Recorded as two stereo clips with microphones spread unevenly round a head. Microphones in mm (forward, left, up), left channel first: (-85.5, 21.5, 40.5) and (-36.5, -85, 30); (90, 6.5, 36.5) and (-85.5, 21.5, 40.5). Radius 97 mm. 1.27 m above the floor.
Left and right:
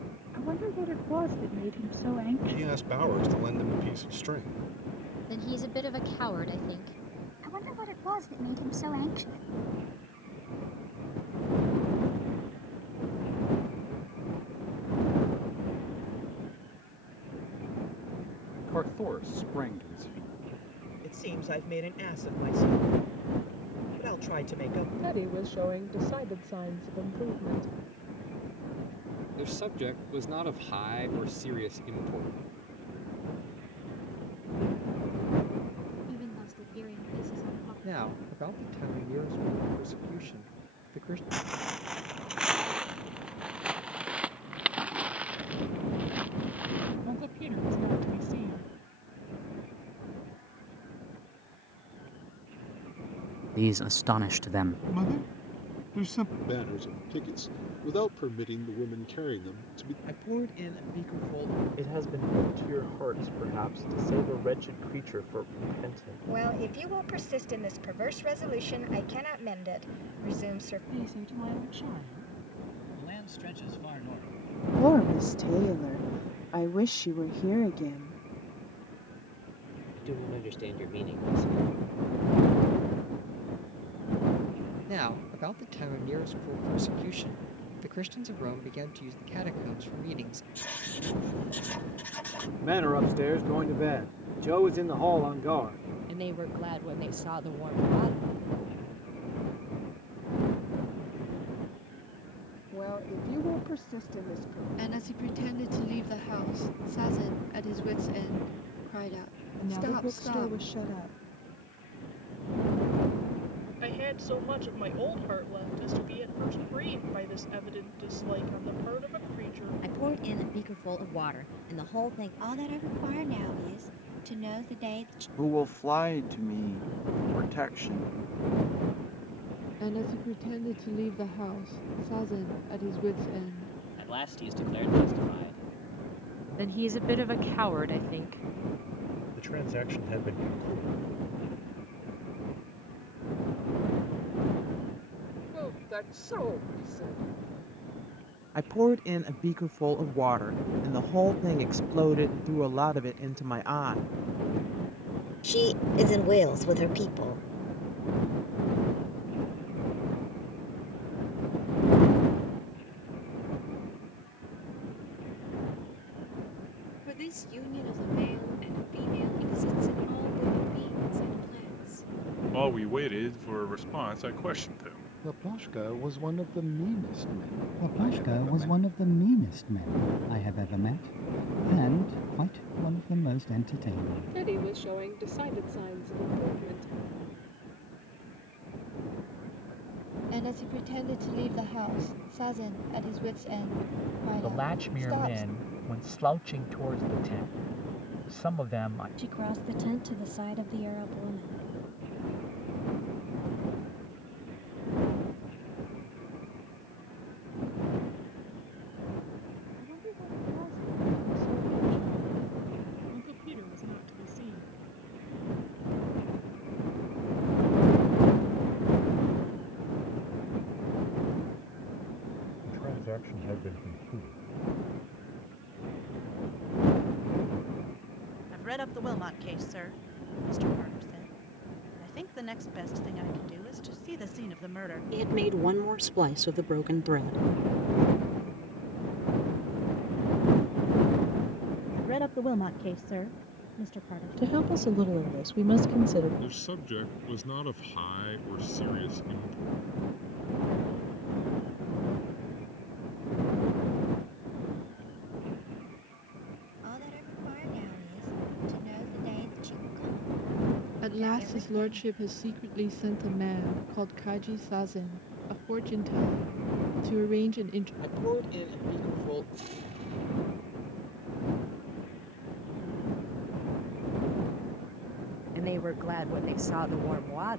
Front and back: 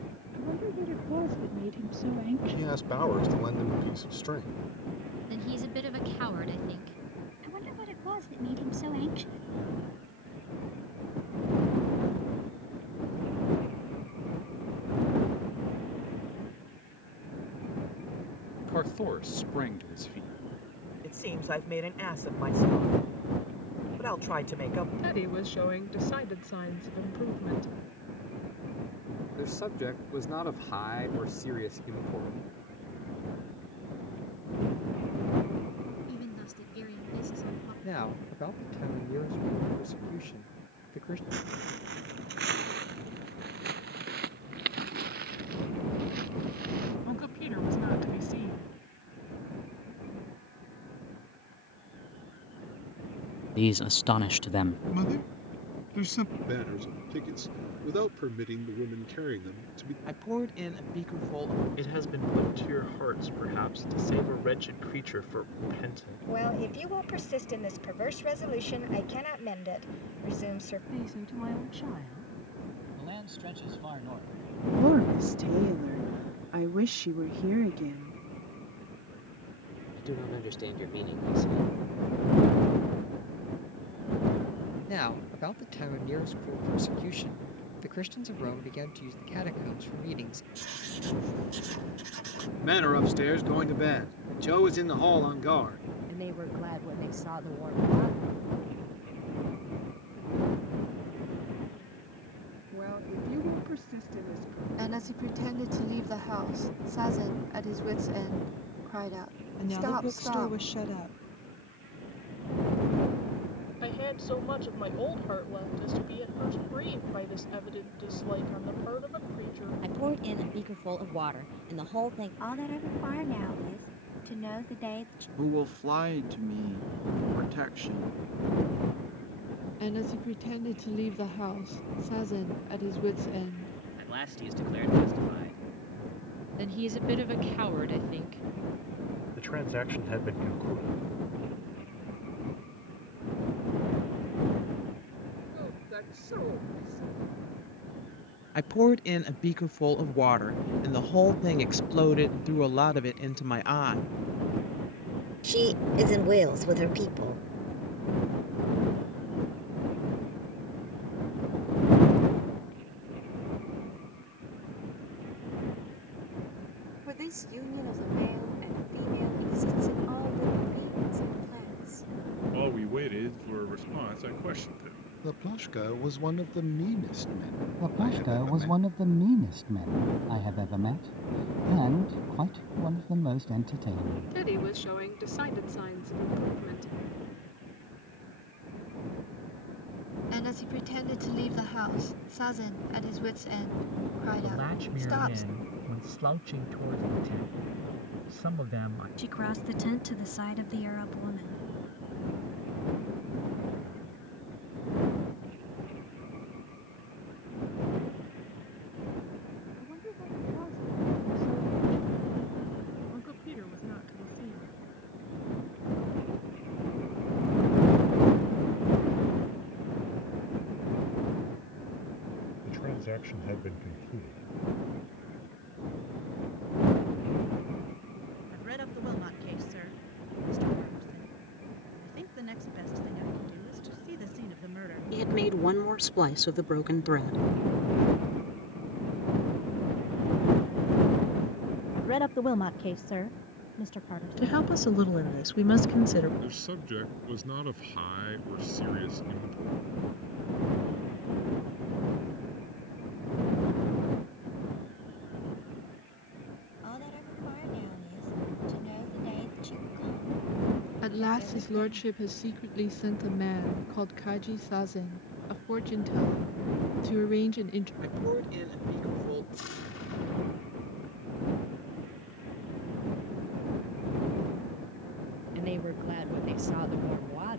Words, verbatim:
I wonder what it was that made him so anxious. He asked Bowers to lend him a piece of string. Then he's a bit of a coward, I think. I wonder what it was that made him so anxious. Carthoris sprang to his feet. It seems I've made an ass of myself. But I'll try to make up. Teddy was showing decided signs of improvement. Their subject was not of high or serious import. Even thus did Arian places on public. Now, about the time nearest Roman persecution, the Christians... Uncle Peter was not to be seen. These astonished them. Mother? They're simple banners and tickets, without permitting the women carrying them to be... I poured in a beakerful. It has been put to your hearts, perhaps, to save a wretched creature for repenting. Well, if you will persist in this perverse resolution, I cannot mend it. Resume Sir... Easy to my own child. The land stretches far north. Poor Miss Taylor. I wish she were here again. I do not understand your meaning, Lucy. Now, about the time of Nero's cruel persecution, the Christians of Rome began to use the catacombs for meetings. Men are upstairs going to bed. Joe is in the hall on guard. And they were glad when they saw the warm bath. Well, if you will persist in this... And as he pretended to leave the house, Sazed, at his wit's end, cried out, and stop, the bookstore stop. was shut up. I had so much of my old heart left as to be at first grieved by this evident dislike on the part of a creature. I poured in a beakerful of water, and the whole thing... All that I require now is to know the day... Who will fly to me for protection? And as he pretended to leave the house, Sazed, at his wit's end... At last he is declared justified. Then he is a bit of a coward, I think. The transaction had been concluded. That's so, he said. I poured in a beakerful of water, and the whole thing exploded and threw a lot of it into my eye. She is in Wales with her people. For this union of the male and the female exists in all living beings and plants. While we waited for a response, I questioned him. Lapashka was one of the meanest men. Lapashka was one of the meanest men I have ever met, and quite one of the most entertaining. Teddy was showing decided signs of improvement. And as he pretended to leave the house, Sazed, at his wit's end, cried out, the Latchmere men went slouching towards the tent. Some of them... I she crossed the tent to the side of the Arab woman. Had been concluded. I've read up the Wilmot case, sir, Mister Parker said. I think the next best thing I can do is to see the scene of the murder. He had made one more splice of the broken thread. I've read up the Wilmot case, sir, Mister Carter. To help us a little in this, we must consider... Their subject was not of high or serious import. At last his lordship has secretly sent a man called Kaji Sazin, a fortune teller, to arrange an inter- I poured in a beakerful... And they were glad when they saw the warm water.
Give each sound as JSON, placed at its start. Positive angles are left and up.
{"t": 0.3, "sound": "a woman speaking", "azimuth_deg": -135}
{"t": 2.5, "sound": "a man speaking", "azimuth_deg": -75}
{"t": 5.3, "sound": "a woman speaking", "azimuth_deg": 175}
{"t": 7.4, "sound": "a woman speaking", "azimuth_deg": -130}
{"t": 18.7, "sound": "a man speaking", "azimuth_deg": 35}
{"t": 21.0, "sound": "a man speaking", "azimuth_deg": 75}
{"t": 25.0, "sound": "a woman speaking", "azimuth_deg": 5}
{"t": 29.4, "sound": "a man speaking", "azimuth_deg": -80}
{"t": 36.1, "sound": "a woman speaking", "azimuth_deg": 20}
{"t": 37.8, "sound": "a man speaking", "azimuth_deg": -55}
{"t": 41.3, "sound": "footsteps", "azimuth_deg": -155}
{"t": 47.0, "sound": "a woman speaking", "azimuth_deg": -15}
{"t": 53.6, "sound": "a man speaking", "azimuth_deg": -30}
{"t": 54.9, "sound": "a man speaking", "azimuth_deg": 30}
{"t": 56.4, "sound": "a man speaking", "azimuth_deg": 150}
{"t": 60.1, "sound": "a woman speaking", "azimuth_deg": 90}
{"t": 61.8, "sound": "a man speaking", "azimuth_deg": 10}
{"t": 66.3, "sound": "a woman speaking", "azimuth_deg": -60}
{"t": 70.9, "sound": "a woman speaking", "azimuth_deg": -95}
{"t": 73.0, "sound": "a man speaking", "azimuth_deg": 115}
{"t": 74.8, "sound": "a woman speaking", "azimuth_deg": 170}
{"t": 80.0, "sound": "a man speaking", "azimuth_deg": 65}
{"t": 84.9, "sound": "a man speaking", "azimuth_deg": -50}
{"t": 90.5, "sound": "writing", "azimuth_deg": -170}
{"t": 92.6, "sound": "a man speaking", "azimuth_deg": 15}
{"t": 96.1, "sound": "a woman speaking", "azimuth_deg": -110}
{"t": 102.7, "sound": "a woman speaking", "azimuth_deg": 165}
{"t": 104.8, "sound": "a woman speaking", "azimuth_deg": 100}
{"t": 109.6, "sound": "a woman speaking", "azimuth_deg": 55}
{"t": 113.8, "sound": "a woman speaking", "azimuth_deg": -70}
{"t": 119.8, "sound": "a woman speaking", "azimuth_deg": 120}
{"t": 122.4, "sound": "a woman speaking", "azimuth_deg": -85}
{"t": 125.4, "sound": "a man speaking", "azimuth_deg": -175}
{"t": 129.8, "sound": "a woman speaking", "azimuth_deg": 50}
{"t": 134.0, "sound": "a man speaking", "azimuth_deg": 150}
{"t": 136.6, "sound": "a woman speaking", "azimuth_deg": -135}
{"t": 139.4, "sound": "a man speaking", "azimuth_deg": 75}
{"t": 145.5, "sound": "a woman speaking", "azimuth_deg": -150}
{"t": 148.6, "sound": "a woman speaking", "azimuth_deg": -5}
{"t": 155.4, "sound": "a woman speaking", "azimuth_deg": 130}
{"t": 167.1, "sound": "a woman speaking", "azimuth_deg": 100}
{"t": 172.5, "sound": "a man speaking", "azimuth_deg": -150}
{"t": 175.2, "sound": "a man speaking", "azimuth_deg": 15}
{"t": 177.8, "sound": "a man speaking", "azimuth_deg": 110}
{"t": 184.3, "sound": "a woman speaking", "azimuth_deg": -10}
{"t": 190.3, "sound": "a woman speaking", "azimuth_deg": -5}
{"t": 194.4, "sound": "a man speaking", "azimuth_deg": -165}
{"t": 199.2, "sound": "a woman speaking", "azimuth_deg": -5}
{"t": 209.8, "sound": "a woman speaking", "azimuth_deg": -90}
{"t": 213.1, "sound": "a woman speaking", "azimuth_deg": -85}
{"t": 222.7, "sound": "a man speaking", "azimuth_deg": 40}
{"t": 228.5, "sound": "a woman speaking", "azimuth_deg": -155}
{"t": 235.1, "sound": "a woman speaking", "azimuth_deg": -40}
{"t": 241.9, "sound": "a woman speaking", "azimuth_deg": 55}
{"t": 244.4, "sound": "a woman speaking", "azimuth_deg": -5}
{"t": 246.4, "sound": "a man speaking", "azimuth_deg": 135}
{"t": 256.8, "sound": "a woman speaking", "azimuth_deg": -65}
{"t": 261.0, "sound": "a woman speaking", "azimuth_deg": -40}
{"t": 268.0, "sound": "a woman speaking", "azimuth_deg": 160}
{"t": 269.5, "sound": "an explosion", "azimuth_deg": -10}
{"t": 275.6, "sound": "a woman speaking", "azimuth_deg": -130}